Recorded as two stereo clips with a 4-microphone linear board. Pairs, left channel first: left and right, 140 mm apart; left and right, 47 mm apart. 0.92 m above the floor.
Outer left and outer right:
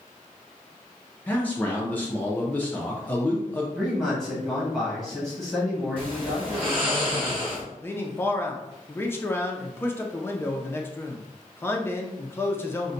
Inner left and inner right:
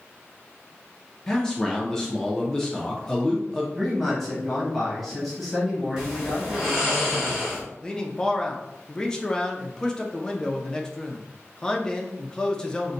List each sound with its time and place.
1.3 s a man speaking: 10° left (ahead or behind), 0.5 m
3.8 s a man speaking: centre (ahead or behind), 1.3 m
6.0 s snoring: 15° right (ahead or behind), 1.5 m
7.8 s a man speaking: 15° left (ahead or behind), 0.5 m